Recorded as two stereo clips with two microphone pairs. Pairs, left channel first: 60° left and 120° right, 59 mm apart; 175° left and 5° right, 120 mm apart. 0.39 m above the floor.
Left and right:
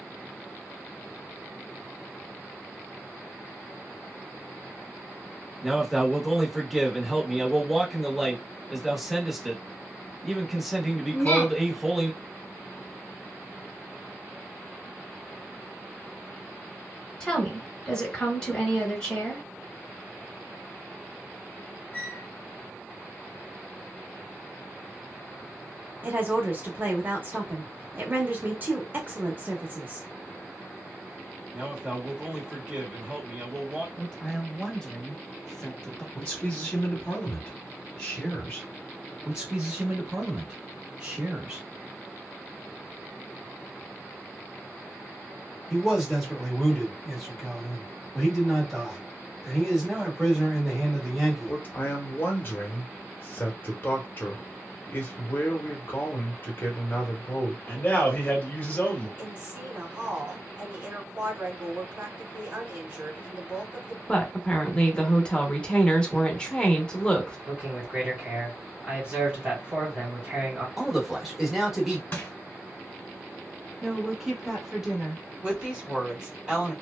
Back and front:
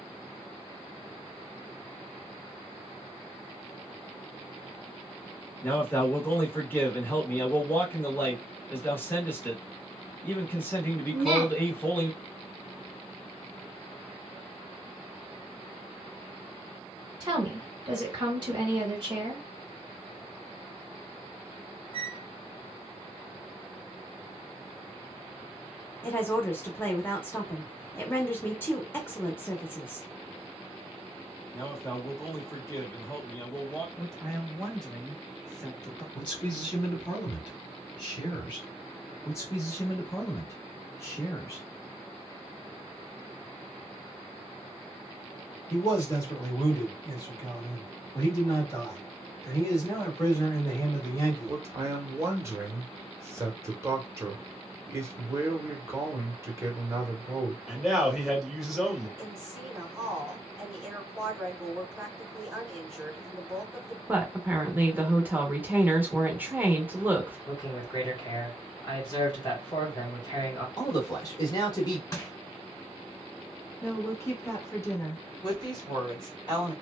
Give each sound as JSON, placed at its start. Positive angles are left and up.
{"t": 5.6, "sound": "a man speaking", "azimuth_deg": 160, "distance_m": 0.8}
{"t": 11.1, "sound": "a woman speaking", "azimuth_deg": 90, "distance_m": 1.6}
{"t": 17.2, "sound": "a woman speaking", "azimuth_deg": -5, "distance_m": 0.9}
{"t": 21.9, "sound": "a squeak", "azimuth_deg": 0, "distance_m": 0.5}
{"t": 26.0, "sound": "a woman speaking", "azimuth_deg": -130, "distance_m": 0.9}
{"t": 31.5, "sound": "a man speaking", "azimuth_deg": -165, "distance_m": 1.0}
{"t": 34.0, "sound": "a man speaking", "azimuth_deg": 105, "distance_m": 0.9}
{"t": 36.1, "sound": "a man speaking", "azimuth_deg": 130, "distance_m": 1.3}
{"t": 39.2, "sound": "a man speaking", "azimuth_deg": 180, "distance_m": 1.0}
{"t": 45.7, "sound": "a man speaking", "azimuth_deg": 160, "distance_m": 1.3}
{"t": 51.5, "sound": "a man speaking", "azimuth_deg": 50, "distance_m": 1.0}
{"t": 57.7, "sound": "a man speaking", "azimuth_deg": 85, "distance_m": 1.2}
{"t": 59.2, "sound": "a woman speaking", "azimuth_deg": -65, "distance_m": 1.1}
{"t": 64.1, "sound": "a woman speaking", "azimuth_deg": 35, "distance_m": 0.8}
{"t": 67.5, "sound": "a man speaking", "azimuth_deg": -170, "distance_m": 1.8}
{"t": 70.8, "sound": "a man speaking", "azimuth_deg": 160, "distance_m": 1.0}
{"t": 72.1, "sound": "crushing", "azimuth_deg": 115, "distance_m": 1.1}
{"t": 73.8, "sound": "a woman speaking", "azimuth_deg": 165, "distance_m": 0.9}
{"t": 75.4, "sound": "a woman speaking", "azimuth_deg": 175, "distance_m": 1.6}